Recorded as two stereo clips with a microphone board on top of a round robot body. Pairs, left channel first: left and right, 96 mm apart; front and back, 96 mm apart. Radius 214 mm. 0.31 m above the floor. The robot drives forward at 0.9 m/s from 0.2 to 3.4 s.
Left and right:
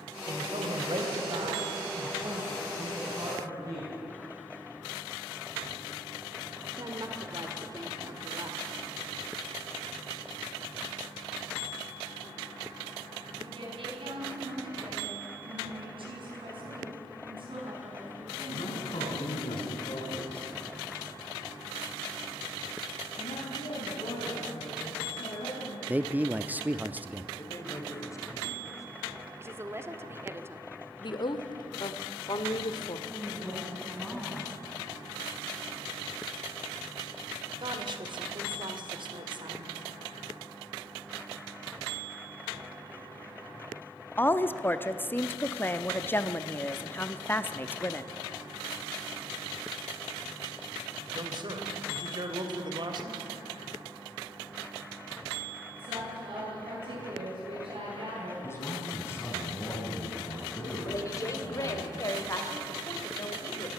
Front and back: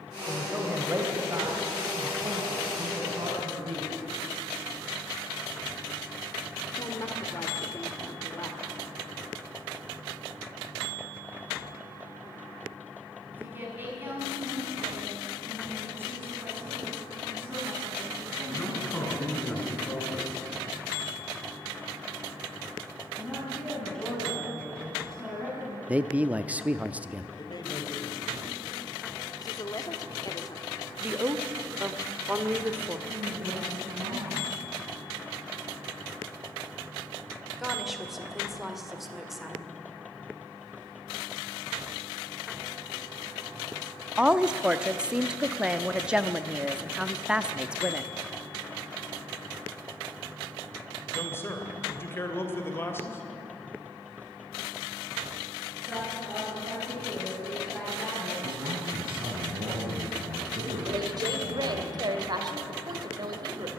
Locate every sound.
0.3 s a man speaking: 100° right, 2.5 m; by 3.9 s 145° right, 4 m
6.8 s a woman speaking: 50° right, 1.7 m
13.3 s a woman speaking: 115° right, 5.5 m
18.5 s a man speaking: 75° left, 6.5 m
23.2 s a woman speaking: 80° left, 4 m
25.9 s a man speaking: 130° right, 0.9 m
27.4 s a man speaking: 35° left, 3 m
29.4 s a woman speaking: 35° right, 1.5 m
31.0 s a woman speaking: 110° left, 1.6 m
33.1 s a woman speaking: straight behind, 4 m
37.6 s a woman speaking: 95° right, 2.5 m
44.2 s a woman speaking: 115° left, 1.1 m
51.1 s a man speaking: 65° right, 2.5 m
55.8 s a woman speaking: 90° right, 9 m
58.4 s a man speaking: 155° left, 4.5 m
60.9 s a woman speaking: 145° left, 2.5 m